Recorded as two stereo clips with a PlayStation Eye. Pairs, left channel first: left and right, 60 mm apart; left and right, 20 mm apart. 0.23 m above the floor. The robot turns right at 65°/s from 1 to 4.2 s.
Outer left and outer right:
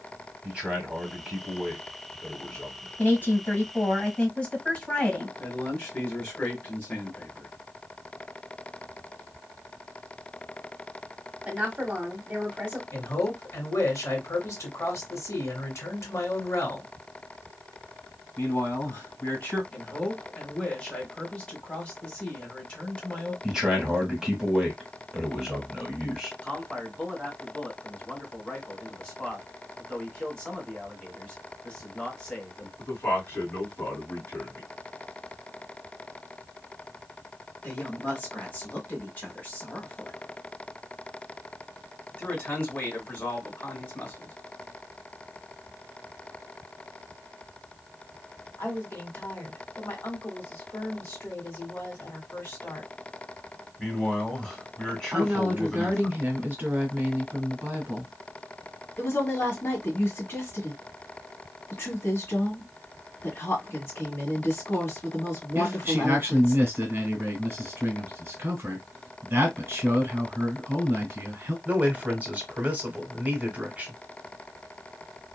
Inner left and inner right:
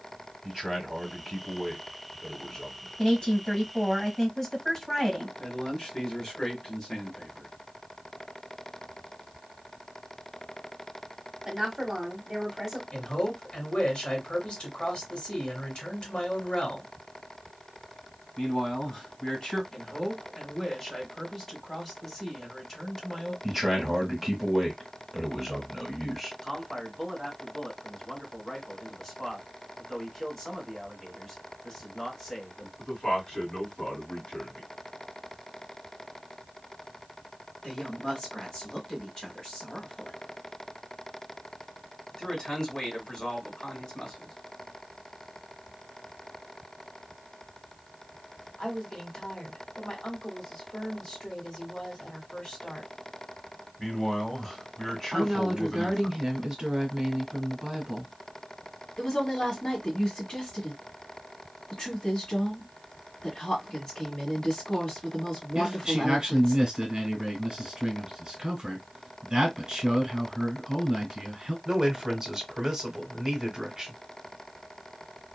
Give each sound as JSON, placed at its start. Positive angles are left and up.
{"t": 0.4, "sound": "a man speaking", "side_deg": -15, "distance_m": 1.3}
{"t": 3.0, "sound": "a woman speaking", "azimuth_deg": 65, "distance_m": 1.3}
{"t": 5.4, "sound": "a man speaking", "side_deg": 25, "distance_m": 1.2}
{"t": 11.4, "sound": "a woman speaking", "side_deg": -20, "distance_m": 1.1}
{"t": 12.9, "sound": "a man speaking", "side_deg": 55, "distance_m": 1.7}
{"t": 18.4, "sound": "a man speaking", "side_deg": 40, "distance_m": 2.0}
{"t": 19.7, "sound": "a man speaking", "side_deg": 20, "distance_m": 1.5}
{"t": 23.4, "sound": "a man speaking", "side_deg": -10, "distance_m": 1.2}
{"t": 26.4, "sound": "a man speaking", "side_deg": 15, "distance_m": 1.4}
{"t": 32.8, "sound": "a man speaking", "side_deg": 40, "distance_m": 2.0}
{"t": 37.6, "sound": "a woman speaking", "side_deg": 30, "distance_m": 1.5}
{"t": 42.1, "sound": "a man speaking", "side_deg": 40, "distance_m": 2.0}
{"t": 48.6, "sound": "a woman speaking", "side_deg": 40, "distance_m": 1.8}
{"t": 53.8, "sound": "a man speaking", "side_deg": 5, "distance_m": 1.5}
{"t": 55.1, "sound": "a woman speaking", "side_deg": -30, "distance_m": 1.3}
{"t": 59.0, "sound": "a woman speaking", "side_deg": 45, "distance_m": 1.5}
{"t": 65.5, "sound": "a man speaking", "side_deg": -30, "distance_m": 1.4}
{"t": 71.7, "sound": "a man speaking", "side_deg": -25, "distance_m": 1.1}